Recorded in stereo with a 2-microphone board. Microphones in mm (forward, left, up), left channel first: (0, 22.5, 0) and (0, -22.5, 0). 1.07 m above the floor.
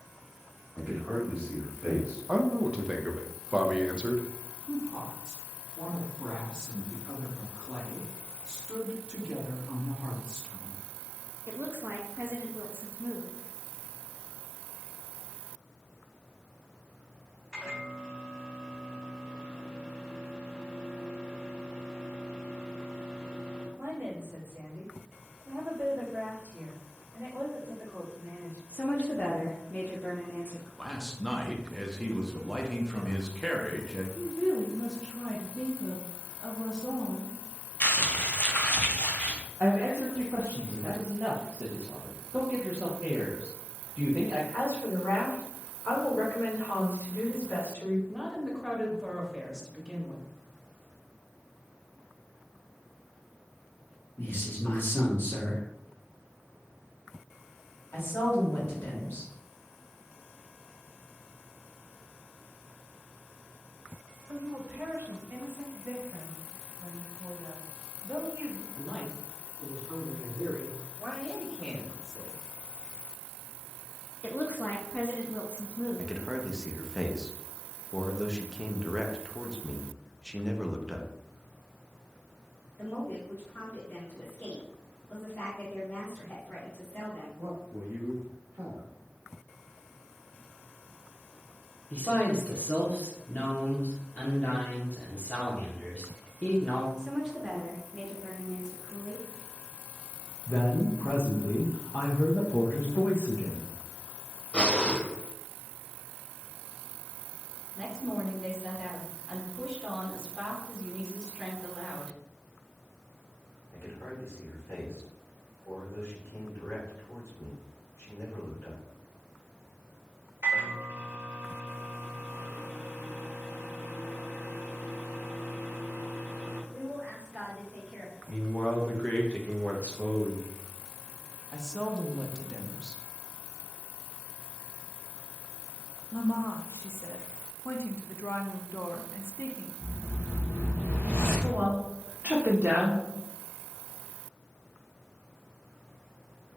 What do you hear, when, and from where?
0.8 s a man speaking: 10° left (ahead or behind), 1.3 m; by 2.2 s 40° right (ahead or behind), 1.9 m
2.3 s a man speaking: 20° right (ahead or behind), 0.5 m
4.7 s a woman speaking: 20° right (ahead or behind), 1.6 m
11.5 s a woman speaking: 60° right (ahead or behind), 0.6 m
17.5 s a microwave: 10° left (ahead or behind), 1.4 m
23.8 s a woman speaking: 50° right (ahead or behind), 2.0 m
28.7 s a woman speaking: 40° left (ahead or behind), 0.6 m
30.8 s a man speaking: 10° left (ahead or behind), 0.6 m
34.1 s a woman speaking: centre (ahead or behind), 0.7 m
37.8 s crumpling: 40° left (ahead or behind), 0.5 m
39.6 s a man speaking: 45° right (ahead or behind), 0.7 m
44.5 s a woman speaking: 70° left (ahead or behind), 1.6 m
48.1 s a woman speaking: centre (ahead or behind), 1.2 m
54.2 s a man speaking: 60° left (ahead or behind), 1.6 m
57.9 s a woman speaking: 65° left (ahead or behind), 2.0 m
64.3 s a woman speaking: 55° right (ahead or behind), 1.0 m
68.7 s a man speaking: 15° right (ahead or behind), 1.7 m
71.0 s a man speaking: 5° right (ahead or behind), 1.6 m
74.2 s a woman speaking: 40° left (ahead or behind), 0.5 m
76.0 s a man speaking: 10° right (ahead or behind), 0.5 m
82.8 s a woman speaking: 50° left (ahead or behind), 1.3 m
87.4 s a man speaking: 80° right, 1.1 m
91.9 s a man speaking: 35° left (ahead or behind), 0.8 m
97.0 s a woman speaking: 15° right (ahead or behind), 0.8 m
100.5 s a man speaking: 65° left (ahead or behind), 0.6 m
104.5 s breathing: 25° left (ahead or behind), 0.9 m
107.8 s a woman speaking: 10° right (ahead or behind), 1.4 m
113.7 s a man speaking: 70° left (ahead or behind), 1.7 m
120.4 s a microwave: 55° right (ahead or behind), 1.1 m
126.7 s a woman speaking: 35° right (ahead or behind), 1.4 m
128.3 s a man speaking: 35° left (ahead or behind), 0.7 m
131.5 s a woman speaking: 10° right (ahead or behind), 0.6 m
136.1 s a woman speaking: 55° left (ahead or behind), 0.5 m
139.8 s a whoosh: 60° left (ahead or behind), 1.3 m
141.4 s a woman speaking: 40° right (ahead or behind), 0.8 m